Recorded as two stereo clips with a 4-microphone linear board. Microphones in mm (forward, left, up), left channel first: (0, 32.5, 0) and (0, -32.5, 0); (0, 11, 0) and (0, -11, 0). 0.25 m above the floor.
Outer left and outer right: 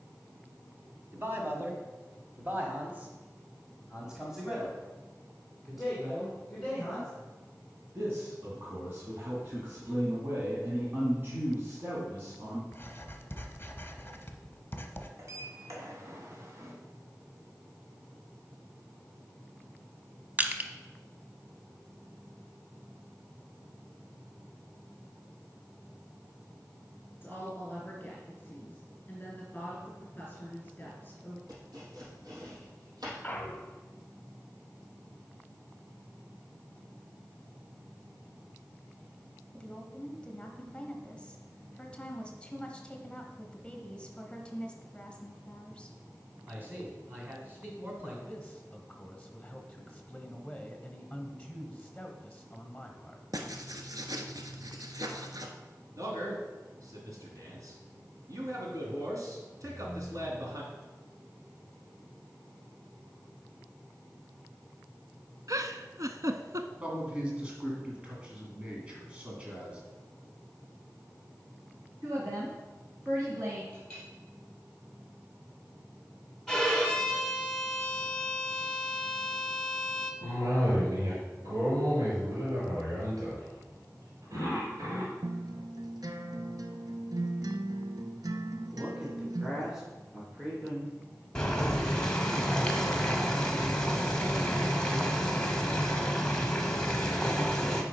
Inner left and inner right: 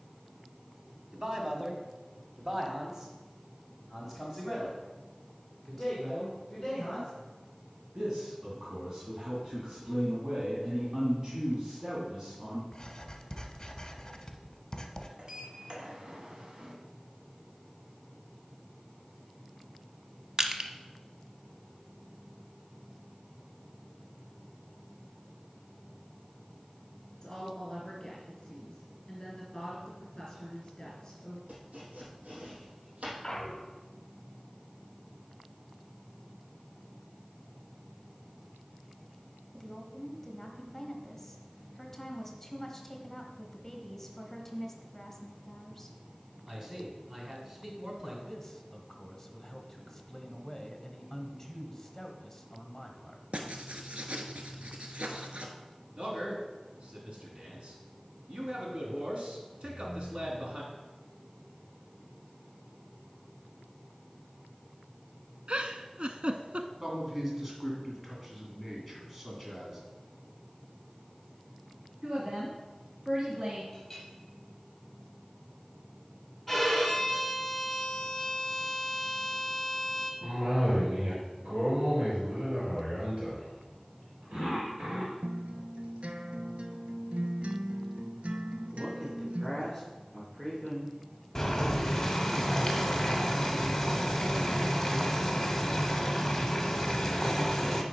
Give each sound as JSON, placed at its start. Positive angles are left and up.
{"t": 1.1, "sound": "a man speaking", "side_deg": -35, "distance_m": 1.8}
{"t": 8.0, "sound": "a man speaking", "side_deg": -35, "distance_m": 2.5}
{"t": 12.7, "sound": "writing", "side_deg": 35, "distance_m": 0.9}
{"t": 15.2, "sound": "a sliding door", "side_deg": -50, "distance_m": 1.8}
{"t": 20.4, "sound": "crushing", "side_deg": -25, "distance_m": 0.8}
{"t": 27.2, "sound": "a woman speaking", "side_deg": 30, "distance_m": 3.0}
{"t": 31.5, "sound": "chopping", "side_deg": -80, "distance_m": 3.5}
{"t": 33.2, "sound": "a clunk", "side_deg": 30, "distance_m": 0.9}
{"t": 39.5, "sound": "a woman speaking", "side_deg": 15, "distance_m": 1.1}
{"t": 46.5, "sound": "a man speaking", "side_deg": -30, "distance_m": 2.5}
{"t": 48.3, "sound": "a man speaking", "side_deg": 10, "distance_m": 1.1}
{"t": 53.3, "sound": "writing", "side_deg": -75, "distance_m": 1.1}
{"t": 56.0, "sound": "a man speaking", "side_deg": -60, "distance_m": 2.5}
{"t": 59.6, "sound": "a ringtone", "side_deg": -60, "distance_m": 2.0}
{"t": 65.5, "sound": "a giggle", "side_deg": -65, "distance_m": 0.7}
{"t": 66.8, "sound": "a man speaking", "side_deg": -15, "distance_m": 2.0}
{"t": 72.0, "sound": "a woman speaking", "side_deg": -55, "distance_m": 2.0}
{"t": 73.7, "sound": "a clink", "side_deg": 15, "distance_m": 4.5}
{"t": 76.5, "sound": "a violin", "side_deg": 5, "distance_m": 1.2}
{"t": 80.2, "sound": "a cough", "side_deg": -60, "distance_m": 4.0}
{"t": 85.2, "sound": "a guitar", "side_deg": -90, "distance_m": 0.7}
{"t": 88.7, "sound": "a man speaking", "side_deg": -5, "distance_m": 4.0}
{"t": 91.3, "sound": "boiling", "side_deg": 15, "distance_m": 1.2}